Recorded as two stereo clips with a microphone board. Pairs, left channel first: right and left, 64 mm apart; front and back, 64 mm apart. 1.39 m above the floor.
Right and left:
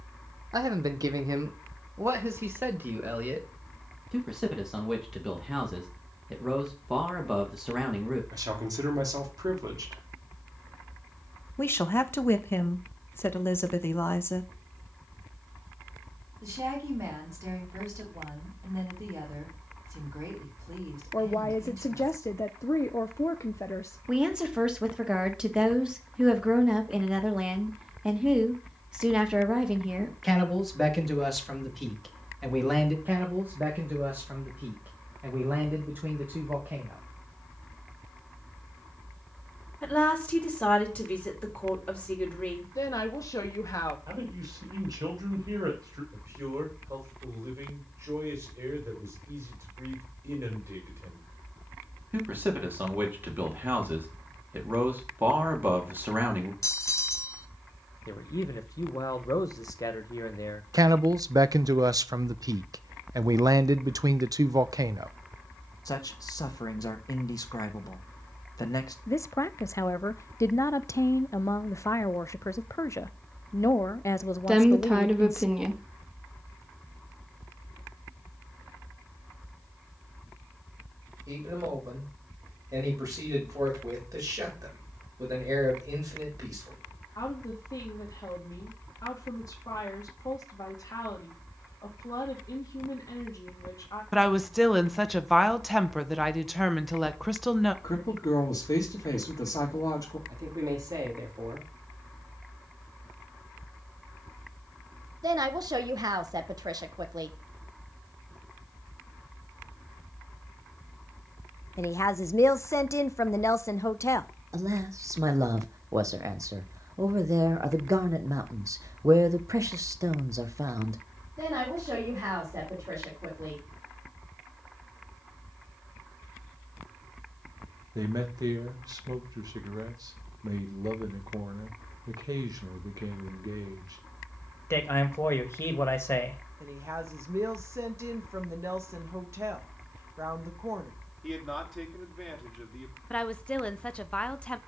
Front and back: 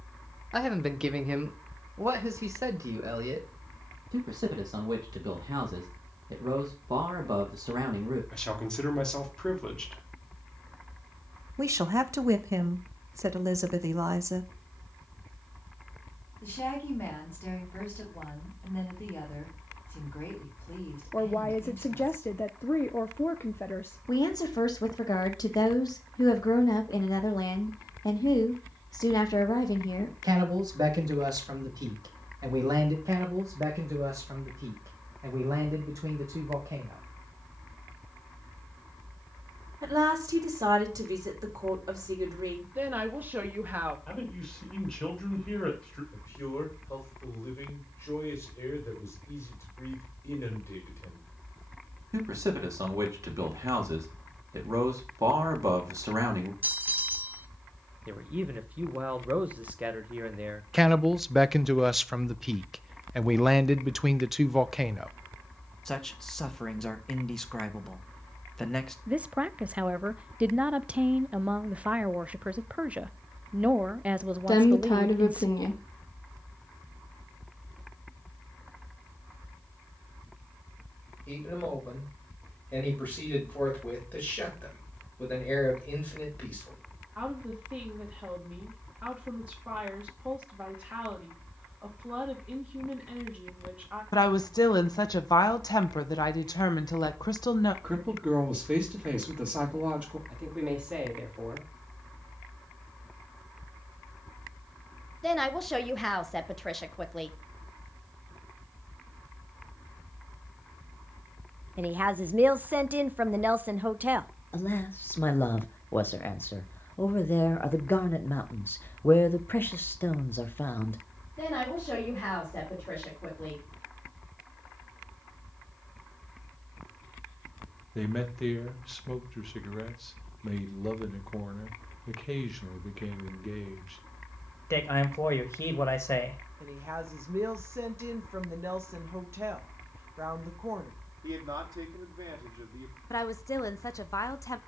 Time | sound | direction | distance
0.5 | a man speaking | 85° left | 1.2 m
4.1 | a man speaking | 175° left | 1.5 m
8.3 | a man speaking | 80° left | 3 m
11.6 | a woman speaking | 140° right | 1.1 m
16.4 | a woman speaking | 60° left | 4.5 m
21.1 | a woman speaking | 55° right | 0.6 m
24.1 | a woman speaking | 15° left | 1.6 m
30.2 | a man speaking | straight behind | 2 m
33.0 | a man speaking | 150° left | 2.0 m
39.8 | a woman speaking | 160° right | 3.5 m
42.8 | a woman speaking | 120° right | 1.7 m
44.1 | a man speaking | 80° left | 5 m
46.1 | a man speaking | 50° left | 5 m
52.1 | a man speaking | 145° left | 2.5 m
56.6 | a bell | 125° right | 0.7 m
58.1 | a man speaking | 115° right | 1.4 m
60.7 | a man speaking | 95° left | 0.5 m
65.8 | a man speaking | 80° right | 1.5 m
69.1 | a woman speaking | 110° right | 0.5 m
74.5 | a woman speaking | 10° left | 1.5 m
81.3 | a man speaking | 65° left | 6 m
87.2 | a woman speaking | 105° right | 2.5 m
94.1 | a woman speaking | straight ahead | 0.9 m
97.8 | a woman speaking | 105° right | 2.5 m
100.3 | a man speaking | 110° left | 3 m
105.2 | a woman speaking | 90° left | 1.0 m
111.8 | a woman speaking | 120° right | 0.6 m
114.5 | a man speaking | 55° left | 1.0 m
121.4 | a woman speaking | 60° left | 5.5 m
128.0 | a man speaking | 90° left | 1.8 m
134.7 | a man speaking | 45° right | 1.6 m
136.6 | a woman speaking | 130° left | 1.6 m
141.2 | a man speaking | 175° left | 3.5 m
143.1 | a woman speaking | 20° right | 0.7 m